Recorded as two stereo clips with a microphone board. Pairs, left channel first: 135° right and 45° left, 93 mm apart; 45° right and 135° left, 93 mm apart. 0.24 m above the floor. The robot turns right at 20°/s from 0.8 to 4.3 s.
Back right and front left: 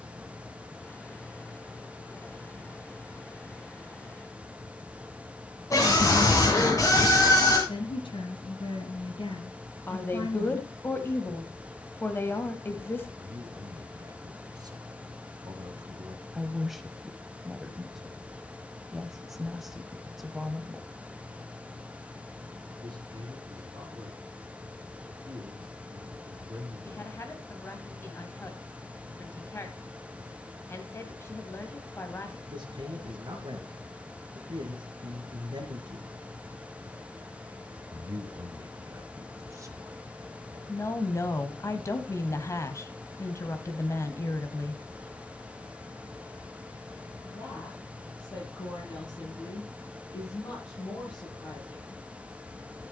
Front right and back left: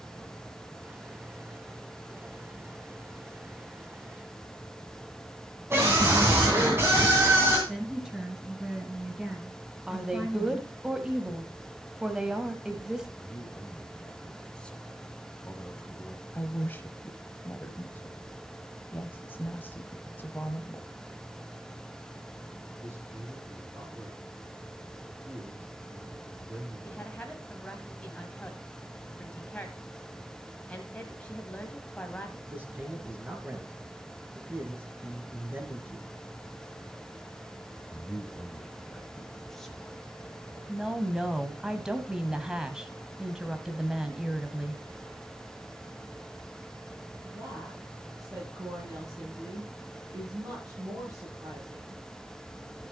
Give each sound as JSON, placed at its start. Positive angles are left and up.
{"t": 5.7, "sound": "a scream", "azimuth_deg": -170, "distance_m": 2.5}
{"t": 7.7, "sound": "a woman speaking", "azimuth_deg": -140, "distance_m": 3.0}
{"t": 9.9, "sound": "a woman speaking", "azimuth_deg": -150, "distance_m": 1.1}
{"t": 13.2, "sound": "a man speaking", "azimuth_deg": 35, "distance_m": 1.9}
{"t": 16.3, "sound": "a woman speaking", "azimuth_deg": -40, "distance_m": 1.0}
{"t": 22.8, "sound": "a man speaking", "azimuth_deg": 75, "distance_m": 4.0}
{"t": 26.8, "sound": "a woman speaking", "azimuth_deg": -105, "distance_m": 1.2}
{"t": 32.5, "sound": "a man speaking", "azimuth_deg": 70, "distance_m": 3.0}
{"t": 37.9, "sound": "a man speaking", "azimuth_deg": 40, "distance_m": 1.5}
{"t": 40.7, "sound": "a woman speaking", "azimuth_deg": -145, "distance_m": 1.2}
{"t": 47.2, "sound": "a woman speaking", "azimuth_deg": -175, "distance_m": 7.5}